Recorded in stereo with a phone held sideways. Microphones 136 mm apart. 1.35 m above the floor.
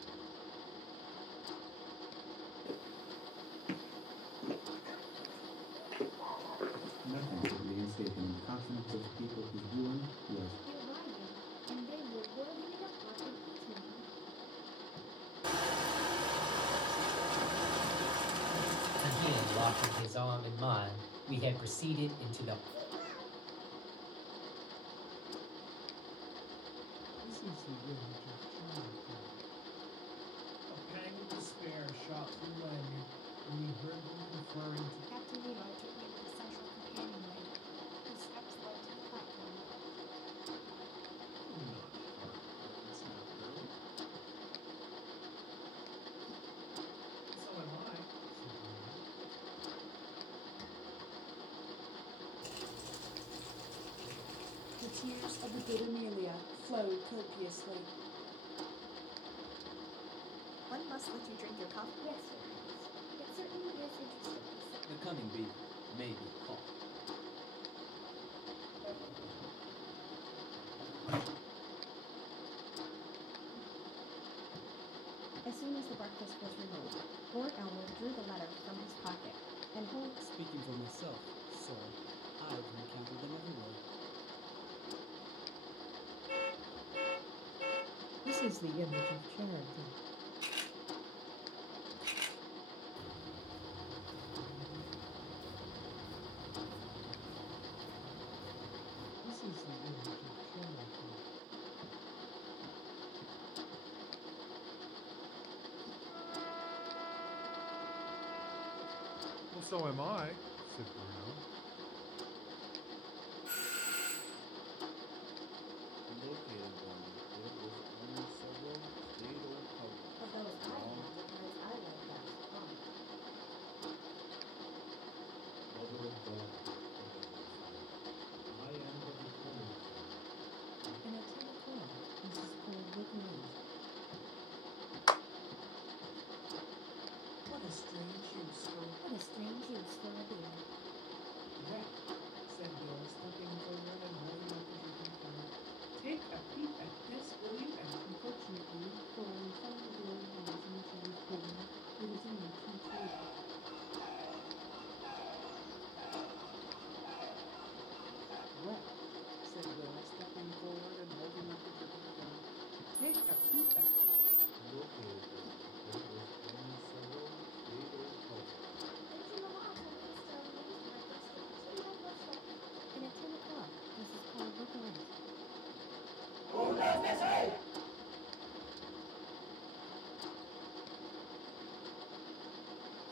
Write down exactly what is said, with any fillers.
Nothing could reinstate him in the consonants of people whose ruin was. And they were boiling in a pot and eating. Again, locking his arm in mine, we had proceeded into the. This is the village of Charlottetown. A pang of despair shot through Lanyard when he heard them conferring to. Captain Levi took me to the central companionway. The steps led to the platform. Not hard. It's not really. So am I. The tears of the good Amelia flowed copiously. One must let you drink your coffee. Yes, sir. It certainly is interesting. The cunning bee may be caught. As soon as the breakfast was removed, Lord Elmer drew the letter from his pocket and hold. Speaking for myself, sir, I've encountered them everywhere. This is the image of charity. This is the image of charity. Well, so am I, said Bruno. Located one, there was only several state-old colors. But those islands, because I like that fun. Mother of God, I am but the corner. And at ten o'clock, Missus Cole looking in. What a strange use for what a strange use for a beer. That, said Bill, stepping forward and holding up the drinking cup. Take a peep at this, will you? And unfortunately, Cole found the old house in which he was born. It was only too true. Well, said Bill, stepping forward and holding up the drinking cup. Take a peep at it. Located there, there was only several state-old colors. And at ten o'clock, Missus Cole looked in. Who does this say?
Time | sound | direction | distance
2.6 | footsteps | 65° right (ahead or behind) | 3.5 m
7.0 | a man speaking | 50° right (ahead or behind) | 1.7 m
10.7 | a woman speaking | 75° right (ahead or behind) | 2.5 m
15.4 | crushing | 35° right (ahead or behind) | 1.3 m
19.0 | a man speaking | 45° right (ahead or behind) | 2.5 m
22.7 | a child speaking | 75° right (ahead or behind) | 3.5 m
27.2 | a man speaking | 45° left (ahead or behind) | 0.6 m
30.7 | a woman speaking | 50° right (ahead or behind) | 3 m
35.1 | a woman speaking | 5° left (ahead or behind) | 1.3 m
41.4 | a man speaking | 55° right (ahead or behind) | 2.0 m
47.3 | a man speaking | 75° right (ahead or behind) | 3.5 m
52.4 | crumpling | 85° right | 3.5 m
54.8 | a woman speaking | 40° right (ahead or behind) | 1.4 m
60.7 | a woman speaking | 20° right (ahead or behind) | 1.1 m
62.0 | a woman speaking | 55° right (ahead or behind) | 3 m
64.9 | a man speaking | 25° right (ahead or behind) | 1.2 m
68.8 | a drawer | 30° right (ahead or behind) | 3 m
75.5 | a woman speaking | 5° left (ahead or behind) | 0.7 m
80.2 | a man speaking | 45° right (ahead or behind) | 0.6 m
86.3 | an alarm | 70° right (ahead or behind) | 1.2 m
88.2 | a man speaking | 50° right (ahead or behind) | 0.8 m
90.4 | a camera shutter | 30° right (ahead or behind) | 1.2 m
93.0 | footsteps | 50° right (ahead or behind) | 3.5 m
99.2 | a man speaking | 50° left (ahead or behind) | 0.6 m
106.1 | a trumpet | 20° left (ahead or behind) | 1.3 m
109.5 | a man speaking | 15° right (ahead or behind) | 0.5 m
113.5 | a doorbell | 70° right (ahead or behind) | 3.5 m
116.1 | a man speaking | 75° right (ahead or behind) | 0.6 m
120.2 | a woman speaking | 85° right | 2.5 m
125.7 | a man speaking | 80° right | 2.0 m
131.0 | a woman speaking | 80° right | 1.7 m
135.1 | a clap | 30° left (ahead or behind) | 0.6 m
137.5 | a woman speaking | 35° right (ahead or behind) | 2 m
139.0 | a woman speaking | 55° right (ahead or behind) | 0.6 m
141.6 | a woman speaking | 80° right | 3 m
148.1 | a woman speaking | 20° right (ahead or behind) | 0.8 m
152.8 | a bird | 65° right (ahead or behind) | 4 m
158.5 | a woman speaking | 25° right (ahead or behind) | 0.7 m
162.9 | a camera shutter | 35° right (ahead or behind) | 0.7 m
164.6 | a man speaking | 75° right (ahead or behind) | 3 m
169.1 | a woman speaking | 40° right (ahead or behind) | 1.7 m
172.9 | a woman speaking | 10° right (ahead or behind) | 0.7 m
176.5 | a shout | 80° right | 2.5 m